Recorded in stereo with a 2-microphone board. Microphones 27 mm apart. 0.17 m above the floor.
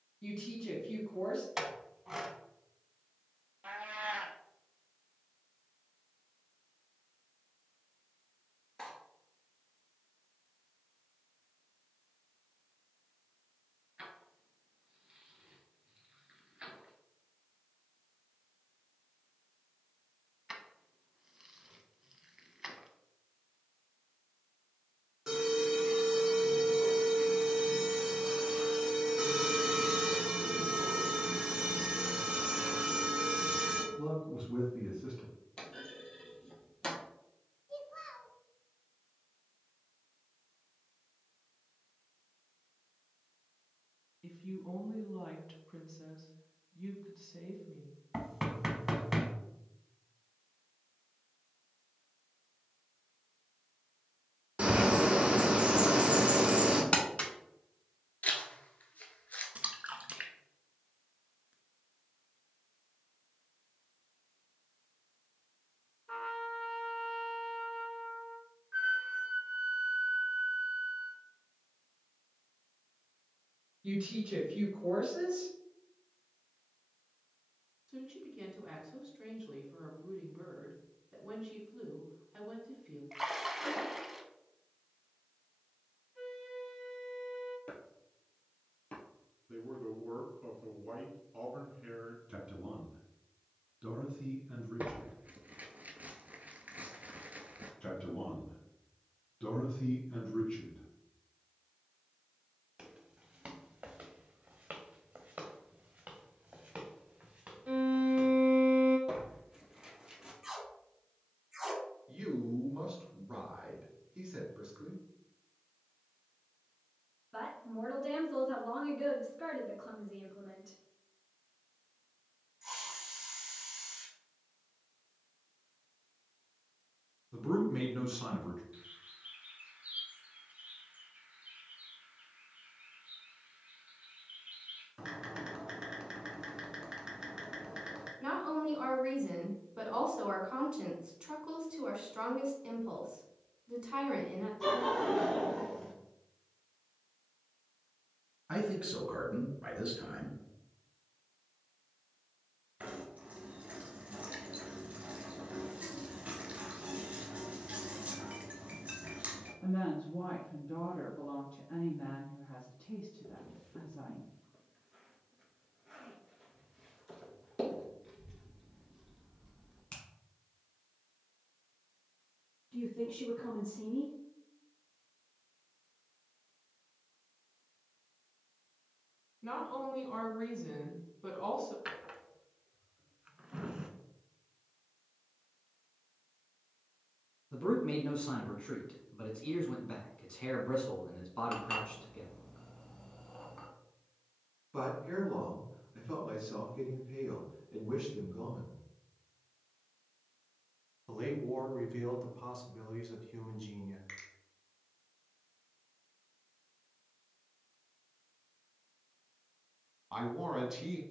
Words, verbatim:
You teach a few course Plug was with the assistant. If you only liked, Princess, you could save me. You teach a few courses? Soon she began to act so strangely for a brooding bird that when she flew, I went to feel. They were the work of the white, auburn-haired... Chapter one. Dorothy and Richard. Chapter one. Dorothy and Richard. You must ride, he said briskly. But mortal damsels have long ago discarded the clumsy implement. The brute made no sign of retreat. Not only our reason, but also our conscience truckles to our strongest impulse, the tyrant in us. I think so, Carton, by this time. A man's wife and daughter belong to any man who has a taste to them, as I... Do you think she would come and see me? Not only our reason, but also... The brute made no sign of retreat, but its ears went back, its hair bristled, and its body crouched together. But ere long, I felt myself getting pale and wished them gone. The late war revealed the possibilities of human genius. I warrant he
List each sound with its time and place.
0.2 s a woman speaking: 30° left (ahead or behind), 1.3 m
1.6 s a clink: 20° right (ahead or behind), 0.6 m
3.6 s a cat meowing: 70° right (ahead or behind), 0.7 m
8.8 s cutlery clinking: 25° left (ahead or behind), 1.7 m
14.0 s keys jangling: 40° right (ahead or behind), 1.9 m
20.5 s keys jangling: 15° right (ahead or behind), 0.7 m
25.3 s an alarm: 20° right (ahead or behind), 1.9 m
29.2 s an alarm: 30° right (ahead or behind), 1.1 m
33.9 s a man speaking: 20° right (ahead or behind), 1.4 m
35.6 s a clunk: 30° left (ahead or behind), 1.4 m
37.7 s a child speaking: 25° left (ahead or behind), 0.7 m
44.2 s a woman speaking: 15° left (ahead or behind), 1.0 m
48.1 s knocking: 10° right (ahead or behind), 0.7 m
54.6 s a bird: 50° right (ahead or behind), 1.1 m
56.9 s crumpling: 45° left (ahead or behind), 0.7 m
58.2 s a zipper: 70° left (ahead or behind), 0.8 m
59.5 s a splash: 60° right (ahead or behind), 0.6 m
66.1 s a trumpet: 30° left (ahead or behind), 0.7 m
68.7 s a flute: 50° right (ahead or behind), 1.1 m
73.8 s a woman speaking: 40° right (ahead or behind), 1.5 m
77.9 s a woman speaking: 10° right (ahead or behind), 1.8 m
83.1 s a splash: 10° right (ahead or behind), 0.6 m
86.2 s a flute: 5° left (ahead or behind), 1.1 m
87.7 s chopping: 55° left (ahead or behind), 1.6 m
89.5 s a man speaking: 20° right (ahead or behind), 1.7 m
92.3 s a man speaking: 40° right (ahead or behind), 1.8 m
94.8 s tearing paper: 75° right (ahead or behind), 0.6 m
97.8 s a man speaking: 30° left (ahead or behind), 1.6 m
102.8 s footsteps: 40° right (ahead or behind), 1.4 m; by 108.3 s 35° right (ahead or behind), 2 m
107.7 s a violin: 60° right (ahead or behind), 0.6 m
109.1 s tearing paper: 20° right (ahead or behind), 1.6 m
110.4 s tape being pulled: 15° right (ahead or behind), 0.8 m
112.1 s a man speaking: 30° right (ahead or behind), 1.2 m
117.3 s a woman speaking: 10° right (ahead or behind), 1.5 m
122.6 s a hiss: 15° right (ahead or behind), 2.5 m
127.3 s a man speaking: 20° right (ahead or behind), 1.6 m
128.7 s a bird: 65° right (ahead or behind), 1.1 m
135.0 s typing on a keyboard: 25° right (ahead or behind), 1.1 m
138.2 s a woman speaking: 35° right (ahead or behind), 1.3 m
144.6 s laughter: 10° left (ahead or behind), 1.8 m
148.5 s a man speaking: 35° right (ahead or behind), 1.7 m
152.8 s knocking: 60° right (ahead or behind), 1.3 m
159.6 s a woman speaking: 40° left (ahead or behind), 2 m
163.2 s a zipper: 5° left (ahead or behind), 2 m
168.0 s a child speaking: 5° right (ahead or behind), 2 m
169.9 s a finger snap: 40° left (ahead or behind), 1.6 m
172.7 s a woman speaking: 25° left (ahead or behind), 1.8 m
179.4 s a woman speaking: 25° left (ahead or behind), 1.3 m
181.8 s a drawer: 35° right (ahead or behind), 0.5 m
187.5 s a man speaking: 40° left (ahead or behind), 1.3 m
191.5 s dishes clattering: 25° left (ahead or behind), 0.9 m
194.7 s a man speaking: 5° right (ahead or behind), 1.9 m
201.1 s a man speaking: 10° left (ahead or behind), 1.0 m
204.1 s a finger snap: 30° left (ahead or behind), 1.0 m
210.1 s a man speaking: 15° right (ahead or behind), 1.1 m